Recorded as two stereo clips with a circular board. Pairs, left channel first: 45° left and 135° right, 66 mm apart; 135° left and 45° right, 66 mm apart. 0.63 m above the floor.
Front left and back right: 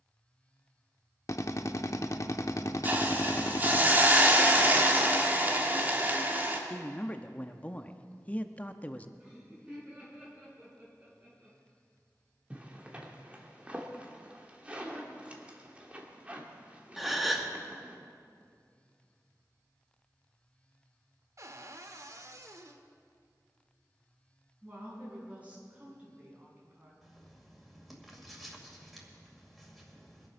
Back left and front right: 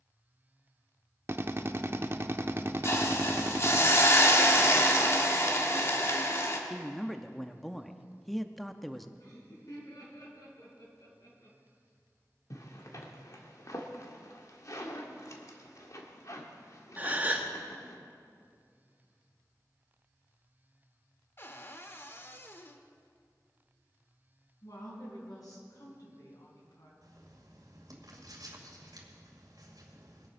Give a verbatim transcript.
He remembered that when a boy, he had thought there was While they were thus comfortably occupied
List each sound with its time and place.
1.3 s a drill: 5° left, 0.7 m
2.8 s a hiss: 170° left, 1.4 m
6.7 s a man speaking: 45° left, 0.5 m
9.2 s laughter: 150° left, 7 m
12.5 s a zipper: 155° left, 1.4 m
17.0 s a gasp: 50° right, 1.1 m
21.4 s a cupboard door: 170° right, 0.9 m
24.6 s a woman speaking: 155° left, 5 m
27.0 s writing: 50° right, 2 m